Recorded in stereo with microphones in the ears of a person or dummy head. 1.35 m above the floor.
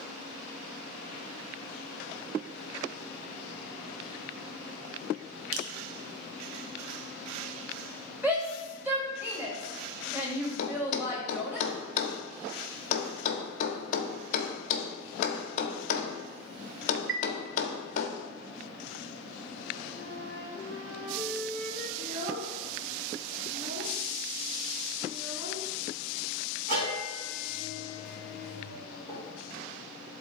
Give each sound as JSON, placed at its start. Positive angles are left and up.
{"t": 5.5, "sound": "dripping", "side_deg": -85, "distance_m": 0.9}
{"t": 8.2, "sound": "a shout", "side_deg": -10, "distance_m": 2.5}
{"t": 10.6, "sound": "a thud", "side_deg": 50, "distance_m": 1.3}
{"t": 17.1, "sound": "a chime", "side_deg": -65, "distance_m": 0.8}
{"t": 19.9, "sound": "a flute", "side_deg": 15, "distance_m": 3.0}
{"t": 22.0, "sound": "a child speaking", "side_deg": -40, "distance_m": 2.5}
{"t": 26.7, "sound": "a bell", "side_deg": -45, "distance_m": 3.5}